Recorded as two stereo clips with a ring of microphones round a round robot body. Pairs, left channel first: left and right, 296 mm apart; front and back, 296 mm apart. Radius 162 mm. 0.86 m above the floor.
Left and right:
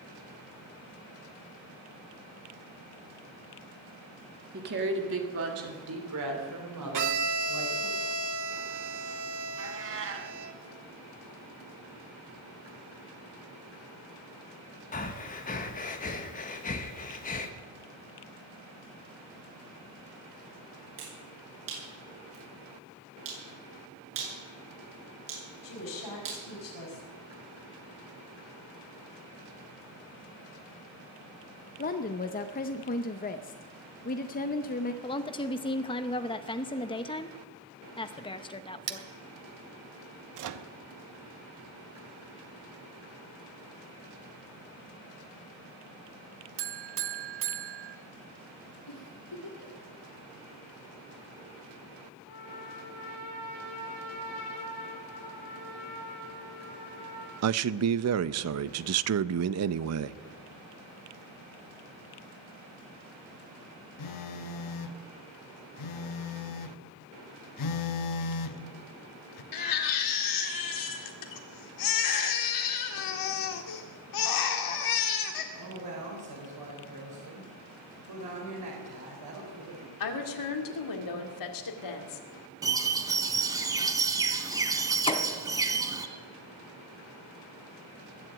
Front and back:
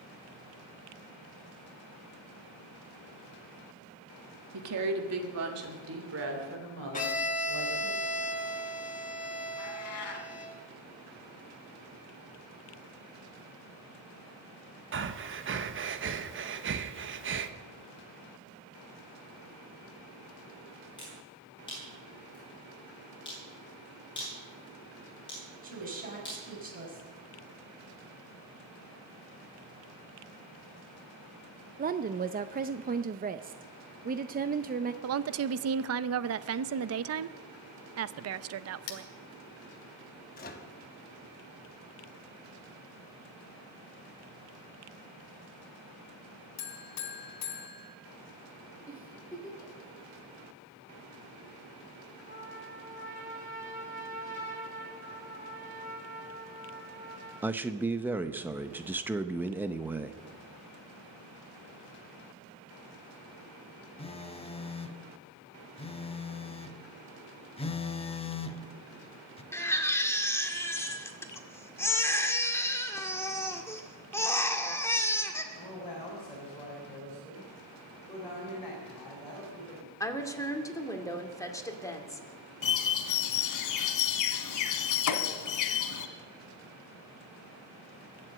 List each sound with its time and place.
4.5 s a woman speaking: 150° right, 1.8 m; by 7.9 s 125° right, 5 m
6.9 s a violin: 70° right, 2.0 m
9.6 s a cat meowing: 45° right, 2.5 m
14.9 s breathing: 145° left, 1.1 m
21.0 s a finger snap: 75° right, 8.5 m
25.6 s a woman speaking: 120° left, 6 m
31.8 s a woman speaking: 135° left, 0.6 m
35.0 s a woman speaking: 160° left, 0.7 m
38.9 s cutlery clinking: 50° right, 1.5 m
40.4 s a microwave: 65° right, 0.9 m
46.6 s a buzzer: 45° right, 1.3 m
48.9 s a giggle: 95° left, 6 m
52.3 s a trumpet: 115° left, 6 m
57.4 s a man speaking: 100° right, 0.6 m
64.0 s a phone buzzing: 70° left, 0.9 m
69.5 s a baby crying: 80° left, 1.9 m
75.5 s a man speaking: 75° right, 4.5 m
80.0 s a woman speaking: 80° left, 2 m
82.6 s a bird: 15° right, 1.2 m
85.1 s a thud: 20° left, 1.3 m